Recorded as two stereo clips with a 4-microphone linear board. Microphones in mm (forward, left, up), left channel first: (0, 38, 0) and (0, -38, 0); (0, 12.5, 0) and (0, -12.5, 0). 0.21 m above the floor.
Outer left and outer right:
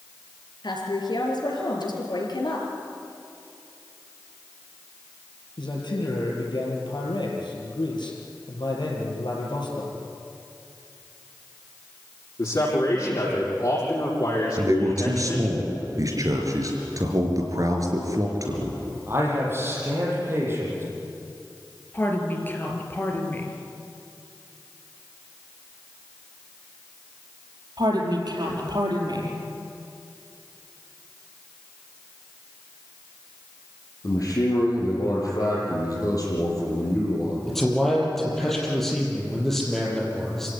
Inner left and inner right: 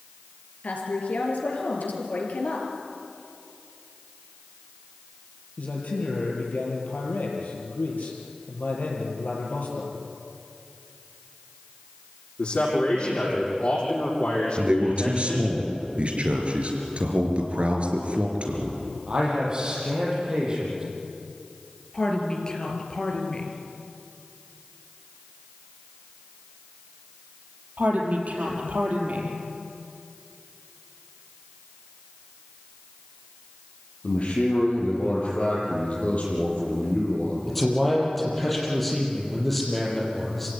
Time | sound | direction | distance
0.6 | a woman speaking | 70° left (ahead or behind) | 5 m
5.6 | a man speaking | 75° left (ahead or behind) | 6 m
12.4 | a man speaking | 50° left (ahead or behind) | 7 m
14.6 | a man speaking | 50° right (ahead or behind) | 4 m
19.1 | a man speaking | 30° right (ahead or behind) | 8 m
21.9 | a woman speaking | 25° left (ahead or behind) | 4 m
27.8 | a woman speaking | 65° right (ahead or behind) | 5.5 m
34.0 | a man speaking | 50° left (ahead or behind) | 7.5 m
37.5 | a man speaking | 5° left (ahead or behind) | 6 m